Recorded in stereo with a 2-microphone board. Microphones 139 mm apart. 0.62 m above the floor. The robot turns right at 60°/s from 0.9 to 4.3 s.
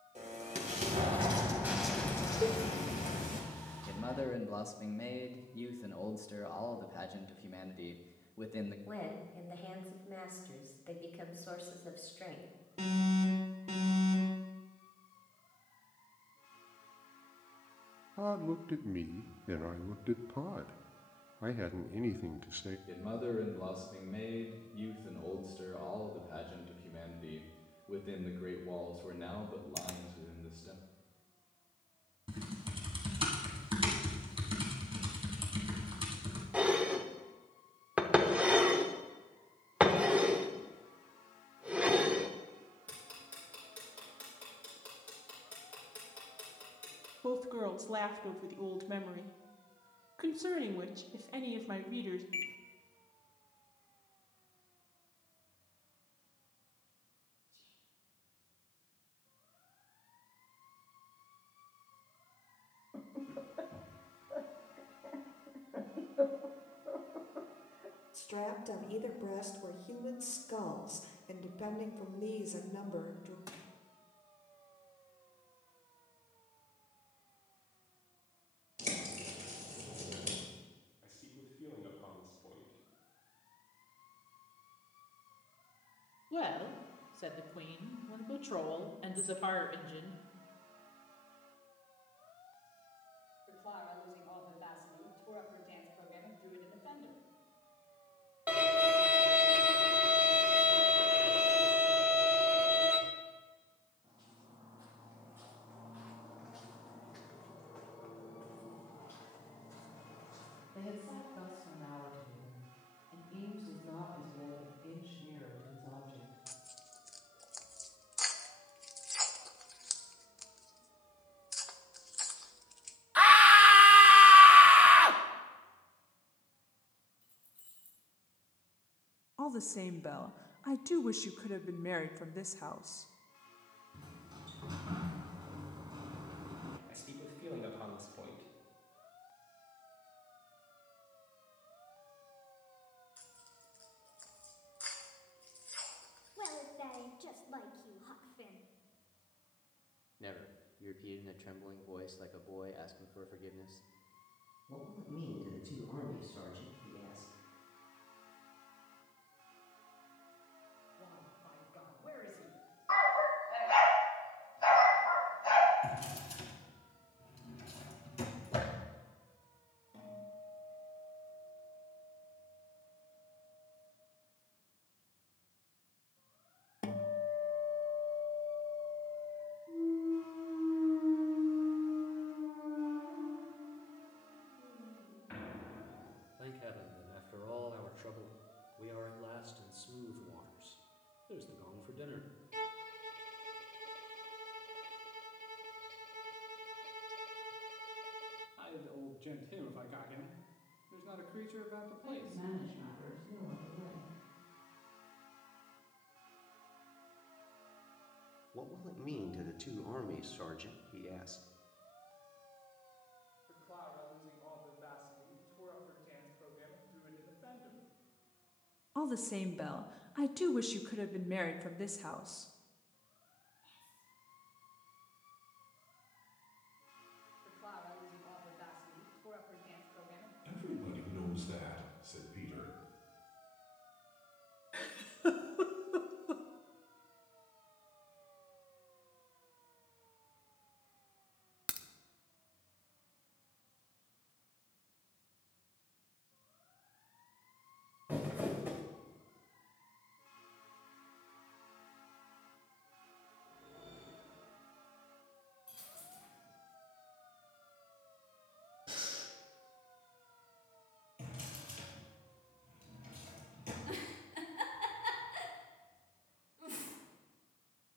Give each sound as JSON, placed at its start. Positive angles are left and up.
{"t": 0.1, "sound": "an explosion", "azimuth_deg": -60, "distance_m": 2.5}
{"t": 2.4, "sound": "a cowbell", "side_deg": 0, "distance_m": 0.5}
{"t": 3.9, "sound": "a man speaking", "side_deg": 10, "distance_m": 1.1}
{"t": 8.9, "sound": "a woman speaking", "side_deg": 15, "distance_m": 3.0}
{"t": 12.8, "sound": "an alarm", "side_deg": -55, "distance_m": 2.5}
{"t": 18.2, "sound": "a man speaking", "side_deg": -15, "distance_m": 0.6}
{"t": 22.9, "sound": "a man speaking", "side_deg": 10, "distance_m": 1.5}
{"t": 29.8, "sound": "a finger snap", "side_deg": -50, "distance_m": 0.7}
{"t": 32.3, "sound": "typing on a keyboard", "side_deg": -40, "distance_m": 2.0}
{"t": 36.5, "sound": "dishes clattering", "side_deg": -10, "distance_m": 1.0}
{"t": 42.9, "sound": "ticking", "side_deg": 10, "distance_m": 6.5}
{"t": 47.2, "sound": "a woman speaking", "side_deg": -25, "distance_m": 0.9}
{"t": 52.3, "sound": "a microwave", "side_deg": 25, "distance_m": 0.5}
{"t": 57.5, "sound": "whispering", "side_deg": -20, "distance_m": 5.0}
{"t": 62.9, "sound": "laughter", "side_deg": -5, "distance_m": 0.8}
{"t": 68.1, "sound": "a woman speaking", "side_deg": 55, "distance_m": 1.5}
{"t": 73.5, "sound": "crushing", "side_deg": -25, "distance_m": 1.5}
{"t": 78.8, "sound": "a bird", "side_deg": -65, "distance_m": 3.5}
{"t": 81.0, "sound": "a man speaking", "side_deg": 20, "distance_m": 3.0}
{"t": 86.3, "sound": "a woman speaking", "side_deg": 50, "distance_m": 1.4}
{"t": 89.2, "sound": "a bird", "side_deg": -35, "distance_m": 0.8}
{"t": 93.5, "sound": "a woman speaking", "side_deg": 55, "distance_m": 4.0}
{"t": 98.5, "sound": "a violin", "side_deg": -10, "distance_m": 1.3}
{"t": 104.0, "sound": "footsteps", "side_deg": -35, "distance_m": 3.5}
{"t": 110.7, "sound": "a woman speaking", "side_deg": 20, "distance_m": 3.5}
{"t": 116.5, "sound": "tearing paper", "side_deg": 0, "distance_m": 0.8}
{"t": 123.2, "sound": "a scream", "side_deg": -10, "distance_m": 0.9}
{"t": 127.2, "sound": "keys jangling", "side_deg": -10, "distance_m": 4.0}
{"t": 129.4, "sound": "a woman speaking", "side_deg": 20, "distance_m": 0.5}
{"t": 133.9, "sound": "a sliding door", "side_deg": -30, "distance_m": 0.9}
{"t": 136.9, "sound": "a man speaking", "side_deg": -15, "distance_m": 4.5}
{"t": 143.2, "sound": "tearing paper", "side_deg": 10, "distance_m": 2.0}
{"t": 146.4, "sound": "a woman speaking", "side_deg": 35, "distance_m": 1.7}
{"t": 150.2, "sound": "a man speaking", "side_deg": 30, "distance_m": 1.0}
{"t": 154.7, "sound": "a man speaking", "side_deg": 20, "distance_m": 5.5}
{"t": 161.0, "sound": "a man speaking", "side_deg": 30, "distance_m": 3.0}
{"t": 162.9, "sound": "a dog barking", "side_deg": 35, "distance_m": 3.0}
{"t": 165.8, "sound": "a drawer", "side_deg": 50, "distance_m": 3.0}
{"t": 169.9, "sound": "a guitar", "side_deg": -50, "distance_m": 7.0}
{"t": 176.8, "sound": "a guitar", "side_deg": 70, "distance_m": 0.6}
{"t": 179.7, "sound": "a clunk", "side_deg": 10, "distance_m": 7.0}
{"t": 186.4, "sound": "a man speaking", "side_deg": -45, "distance_m": 1.8}
{"t": 192.5, "sound": "a violin", "side_deg": -65, "distance_m": 0.5}
{"t": 198.6, "sound": "a man speaking", "side_deg": -50, "distance_m": 1.8}
{"t": 202.0, "sound": "a woman speaking", "side_deg": -45, "distance_m": 4.0}
{"t": 208.5, "sound": "a man speaking", "side_deg": 5, "distance_m": 1.4}
{"t": 213.5, "sound": "a woman speaking", "side_deg": 20, "distance_m": 6.0}
{"t": 218.9, "sound": "a woman speaking", "side_deg": 0, "distance_m": 0.7}
{"t": 223.6, "sound": "whispering", "side_deg": 15, "distance_m": 3.5}
{"t": 227.4, "sound": "a woman speaking", "side_deg": 5, "distance_m": 4.0}
{"t": 230.4, "sound": "a man speaking", "side_deg": -60, "distance_m": 5.0}
{"t": 234.7, "sound": "a giggle", "side_deg": 10, "distance_m": 1.0}
{"t": 241.7, "sound": "a crack", "side_deg": -10, "distance_m": 0.6}
{"t": 248.1, "sound": "crumpling", "side_deg": -15, "distance_m": 2.0}
{"t": 253.4, "sound": "a whoosh", "side_deg": -55, "distance_m": 7.0}
{"t": 255.7, "sound": "a dropped coin", "side_deg": -5, "distance_m": 5.5}
{"t": 258.9, "sound": "breathing", "side_deg": -35, "distance_m": 1.7}
{"t": 261.2, "sound": "a drawer", "side_deg": -80, "distance_m": 4.5}
{"t": 263.9, "sound": "a giggle", "side_deg": -65, "distance_m": 1.8}